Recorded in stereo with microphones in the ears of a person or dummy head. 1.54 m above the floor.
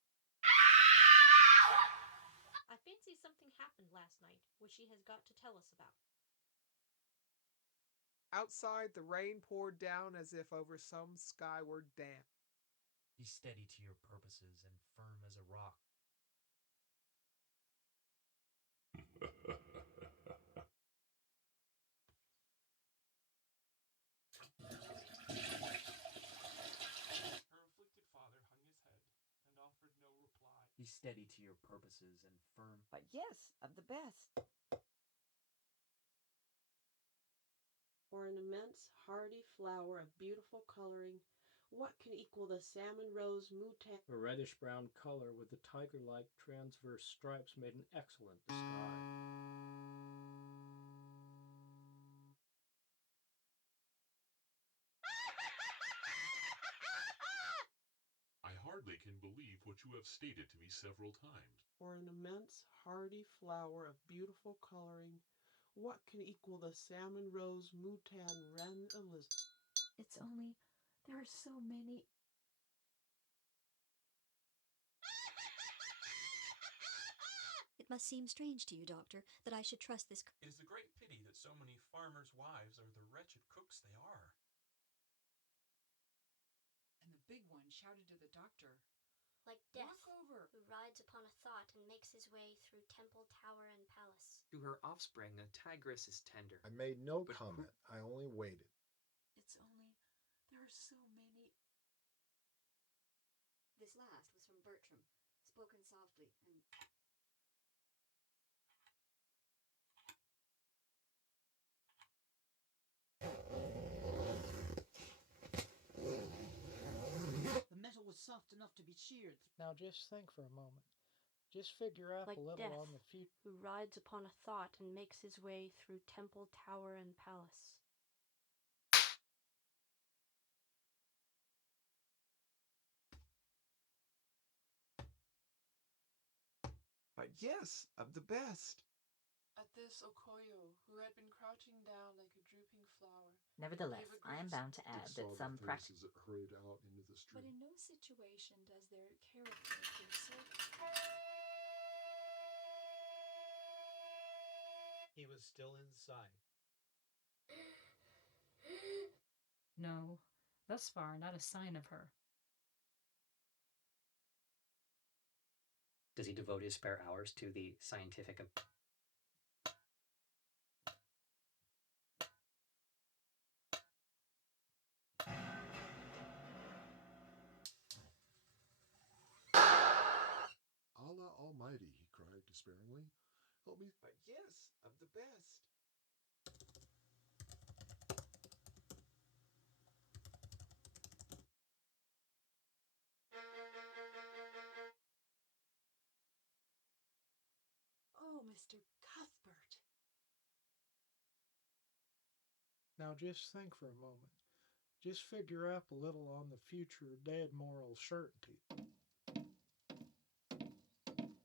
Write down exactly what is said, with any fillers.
I fancy something happened last night, which she has got to tell us about. Outside, the rain poured down as if over some skyward dam. Be steady to your purposes and firm as a rock. Her afflicted father hung his head and offered no reply. Be steady to your purposes and firm. But yes, of the best. For an immense, hardy flower of beautiful coloring, what can equal the salmon rose moutan? A reddish-brown color with the tiger-like transverse stripes made an excellent disguise. I hardly can believe what you have stated to me several times. For an immense, hardy flower of beautiful coloring, what can equal the salmon rose moutan wren Elizabeth? It's only, there are so many. It must seem strange to you, Doctor, that I should trust this. It is a great pity that so many farmers' wives are the wretched cooks they are. And the big one shouted to the doctor, like death, over. Who rides upon a thought and makes his way through temple, tower, and palace. To her offspring, a tigress is tender. I made no but comment. Who... I only waited. It's only, there are so many. This last was from Bertram, spoken softly, and... The metal was soft enough to be sheared. Now just think for a moment. Just figure out like a little death, on the future. Who rides upon a thought and makes his way through temple, tower, and palace. But yes, of the best. At this, Okoyo, who had been crouching down like a drooping flower. Nevertheless, I am bound to add that some practices hurried out into the street. But in no situation does their character appear so. He was still inside. No, thus far, not a sign of her. Does he devote his spare hours to the scientific... Allah Almighty, he cried despairingly. Help me. But yes, of the best. Oh, Mister Cuthbert. Now just think for a moment. Just figure up a little on the future dead moral certainty.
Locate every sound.
0.4 s a scream: 30° right (ahead or behind), 0.9 m
2.7 s a woman speaking: 40° left (ahead or behind), 1.6 m
8.3 s a woman speaking: 55° left (ahead or behind), 0.6 m
13.2 s a man speaking: 80° right, 3.5 m
18.9 s laughter: 45° right (ahead or behind), 1.2 m
22.1 s a splash: 75° right (ahead or behind), 2.5 m
24.6 s a toilet flushing: 30° right (ahead or behind), 1.7 m
27.5 s a woman speaking: 90° right, 4.5 m
30.8 s a man speaking: 45° left (ahead or behind), 1.2 m
32.9 s a woman speaking: 15° right (ahead or behind), 0.7 m
34.4 s tapping: 50° right (ahead or behind), 1.2 m
38.1 s a woman speaking: 75° right (ahead or behind), 1.5 m
44.1 s a man speaking: 85° left, 1.0 m
48.5 s a guitar: 60° left (ahead or behind), 0.8 m
55.0 s laughter: 5° left (ahead or behind), 1.0 m
58.4 s a man speaking: 70° right (ahead or behind), 4 m
61.8 s a woman speaking: 35° left (ahead or behind), 1.2 m
68.3 s a clink: 70° right (ahead or behind), 4 m
70.0 s a woman speaking: 10° left (ahead or behind), 1.1 m
75.0 s laughter: 50° right (ahead or behind), 1.8 m
77.8 s a woman speaking: 65° right (ahead or behind), 0.7 m
80.4 s a man speaking: 75° right (ahead or behind), 4.5 m
87.0 s a woman speaking: 65° right (ahead or behind), 3 m
89.5 s a woman speaking: 85° right, 3.5 m
94.5 s a man speaking: 70° left (ahead or behind), 1.3 m
96.6 s a man speaking: 10° right (ahead or behind), 0.8 m
99.4 s a woman speaking: 90° right, 4.5 m
103.8 s a woman speaking: 85° right, 4 m
106.7 s a camera shutter: 65° right (ahead or behind), 3 m
113.2 s a zipper: 40° right (ahead or behind), 1.3 m
117.7 s a man speaking: 65° right (ahead or behind), 1.2 m
119.6 s a man speaking: 30° left (ahead or behind), 0.7 m
122.3 s a woman speaking: 5° right (ahead or behind), 1.0 m
128.9 s a clap: 65° left (ahead or behind), 0.5 m
133.1 s a thud: 45° left (ahead or behind), 1.3 m
137.2 s a woman speaking: 55° right (ahead or behind), 0.9 m
139.6 s a woman speaking: 85° right, 3.5 m
143.6 s a man speaking: 25° left (ahead or behind), 1.3 m
144.9 s a man speaking: 75° right (ahead or behind), 2 m
147.3 s a woman speaking: 75° right (ahead or behind), 3 m
149.4 s a dropped coin: 45° right (ahead or behind), 1.5 m
150.8 s a flute: 50° right (ahead or behind), 1.0 m
155.2 s a man speaking: 45° left (ahead or behind), 1.6 m
157.5 s breathing: 35° right (ahead or behind), 1.6 m
159.8 s a woman speaking: 65° left (ahead or behind), 1.3 m
166.2 s a man speaking: 55° left (ahead or behind), 1.3 m
168.6 s a clunk: 15° right (ahead or behind), 0.8 m
175.3 s knocking: centre (ahead or behind), 1.7 m
177.7 s a hiss: 80° right, 2.0 m
179.5 s a clap: 35° right (ahead or behind), 1.0 m
180.9 s a man speaking: 75° right (ahead or behind), 0.9 m
184.0 s a woman speaking: 80° right, 3.5 m
186.5 s typing on a keyboard: 85° left, 0.8 m
193.3 s a violin: 80° right, 3.5 m
198.1 s a woman speaking: 70° right (ahead or behind), 1.9 m
203.0 s a man speaking: 70° left (ahead or behind), 1.3 m
208.7 s a rattle: 25° right (ahead or behind), 0.5 m